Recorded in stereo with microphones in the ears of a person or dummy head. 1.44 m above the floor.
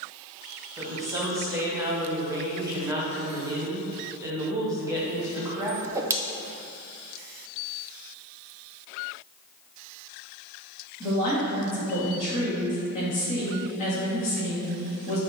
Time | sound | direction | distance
0.8 | a woman speaking | 15° right (ahead or behind) | 1.3 m
5.8 | a whoosh | 20° right (ahead or behind) | 0.6 m
11.0 | a woman speaking | 40° left (ahead or behind) | 1.9 m